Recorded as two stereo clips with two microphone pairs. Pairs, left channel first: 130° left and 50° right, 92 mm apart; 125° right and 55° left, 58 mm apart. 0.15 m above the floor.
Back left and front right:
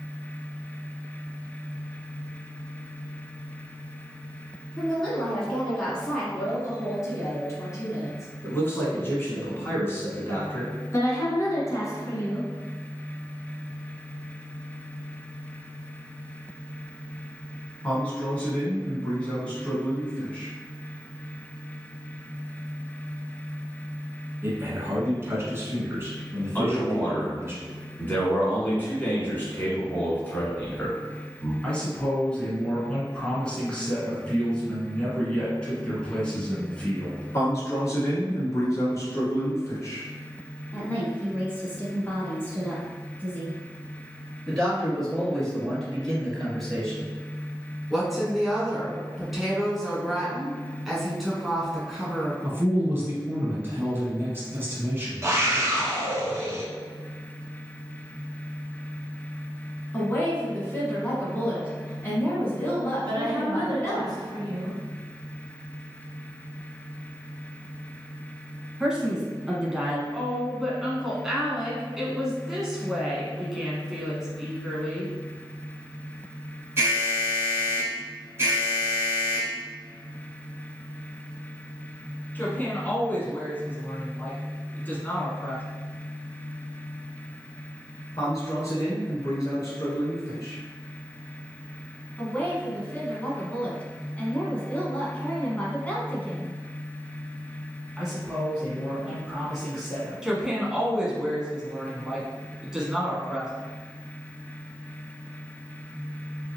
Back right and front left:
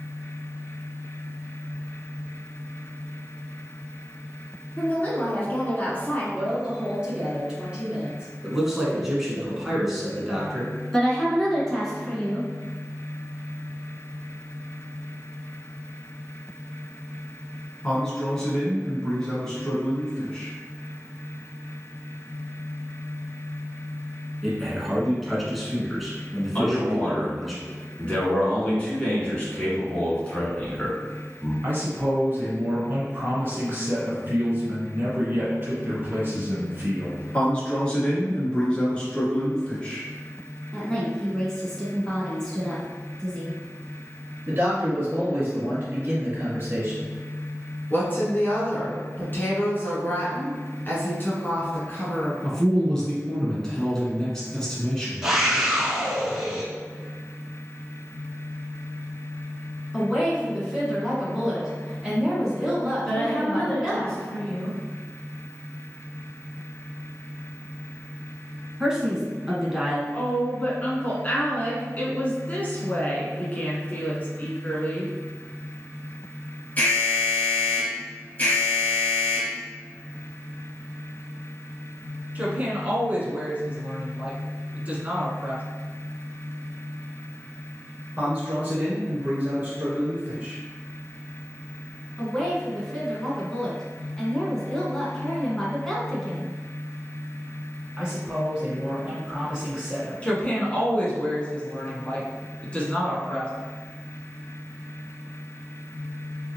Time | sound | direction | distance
4.8 | a woman speaking | 155° right | 1.2 m
6.3 | a woman speaking | 115° left | 1.7 m
8.4 | a man speaking | 130° left | 1.2 m
10.9 | a woman speaking | 155° left | 1.2 m
17.8 | a man speaking | straight behind | 1.3 m
24.4 | a man speaking | 30° right | 1.3 m
26.6 | a man speaking | 175° right | 1.7 m
31.6 | a man speaking | 55° left | 1.8 m
37.3 | a man speaking | 170° left | 1.5 m
40.7 | a woman speaking | 170° left | 1.2 m
44.5 | a man speaking | 35° left | 1.9 m
47.9 | a woman speaking | 135° right | 1.4 m
52.4 | a man speaking | 55° right | 1.1 m
55.2 | a scream | 15° right | 1.3 m
59.9 | a woman speaking | 110° left | 1.7 m
63.0 | a woman speaking | 50° right | 1.7 m
68.8 | a man speaking | 5° left | 1.0 m
70.1 | a woman speaking | 130° right | 1.1 m
76.8 | an alarm | 85° right | 1.9 m
82.3 | a woman speaking | 75° left | 1.2 m
88.2 | a man speaking | 90° left | 1.4 m
92.2 | a woman speaking | 165° left | 1.0 m
98.0 | a man speaking | 25° left | 1.2 m
100.2 | a woman speaking | 115° right | 1.1 m